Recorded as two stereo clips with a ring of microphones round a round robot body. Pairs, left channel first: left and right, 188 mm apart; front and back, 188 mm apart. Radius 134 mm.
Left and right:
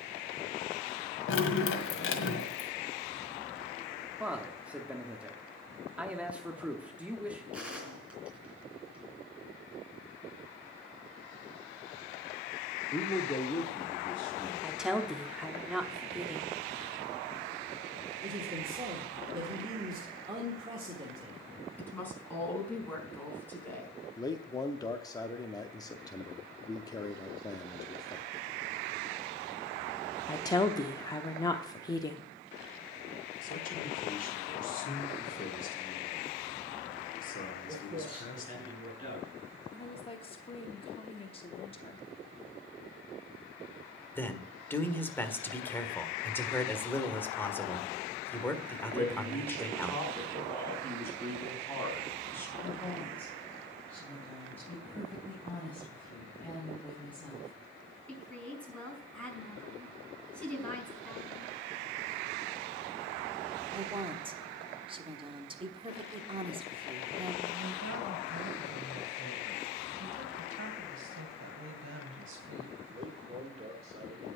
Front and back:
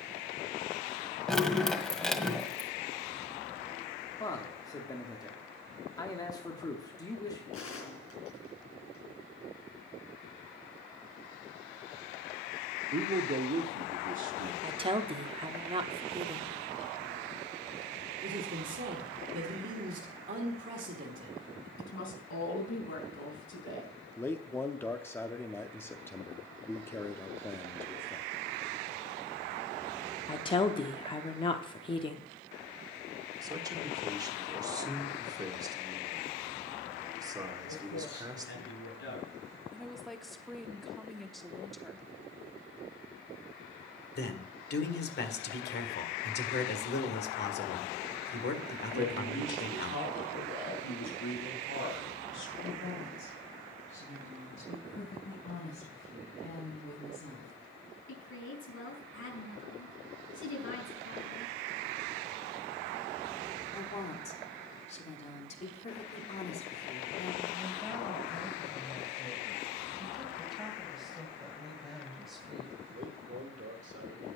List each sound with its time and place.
1.3 s dripping: 85° left, 1.7 m
4.2 s a man speaking: 20° right, 1.2 m
7.5 s a gunshot: 5° right, 4 m
12.9 s a man speaking: 155° left, 0.9 m
14.6 s a woman speaking: 170° right, 0.8 m
18.2 s a man speaking: 150° right, 1.6 m
21.8 s a woman speaking: 10° left, 4.5 m
24.2 s a man speaking: 60° left, 0.7 m
30.3 s a woman speaking: 35° left, 0.7 m
33.4 s a man speaking: 115° left, 1.9 m
37.6 s a man speaking: 20° left, 6 m
39.7 s a woman speaking: 90° left, 0.9 m
44.1 s a man speaking: 10° left, 1.7 m
48.9 s a man speaking: 10° left, 5.5 m
52.6 s a woman speaking: 10° left, 3.5 m
58.1 s a woman speaking: 5° left, 5.5 m
63.7 s a woman speaking: 40° right, 1.4 m
67.5 s a woman speaking: 90° right, 2.5 m
72.9 s a man speaking: 140° right, 1.5 m